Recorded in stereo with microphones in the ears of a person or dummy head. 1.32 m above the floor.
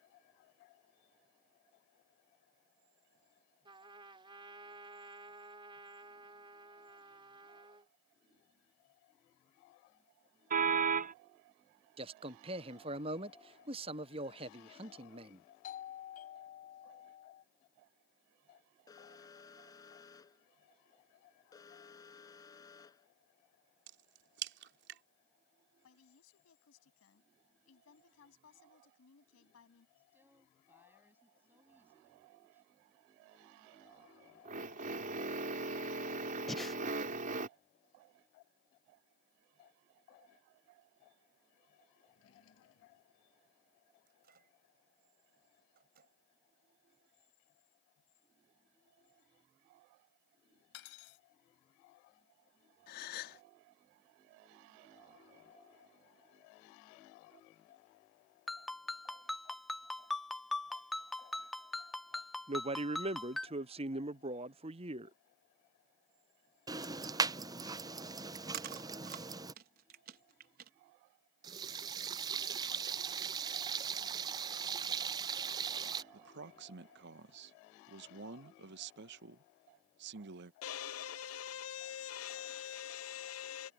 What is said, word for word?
Just compare him for a moment with some of your heavy hunting men. By the use of the Acoustica, it then becomes possible to communicate by means of fire isn't so easy. Nobody remembered to have seen them abroad for years. The proximate cause was one of a special singular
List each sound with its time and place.
3.6 s a trumpet: 25° right (ahead or behind)
10.5 s a car horn: 50° right (ahead or behind)
12.0 s a man speaking: 30° right (ahead or behind)
15.6 s a doorbell: 45° left (ahead or behind)
18.9 s an alarm: 20° left (ahead or behind)
23.9 s a crack: 65° right (ahead or behind)
25.8 s a woman speaking: 80° left
30.0 s a woman speaking: 10° right (ahead or behind)
34.5 s a drill: 50° right (ahead or behind)
36.5 s breathing: 5° left (ahead or behind)
42.0 s a drawer: 90° left
44.1 s a microwave: 55° right (ahead or behind)
50.7 s cutlery clinking: 65° left (ahead or behind)
52.9 s a gasp: 50° left (ahead or behind)
58.5 s a ringtone: centre (ahead or behind)
62.5 s a man speaking: 30° right (ahead or behind)
66.7 s ticking: 20° right (ahead or behind)
68.5 s chewing: 55° right (ahead or behind)
71.4 s a running tap: 25° right (ahead or behind)
76.1 s a man speaking: 60° right (ahead or behind)
80.6 s a violin: 85° left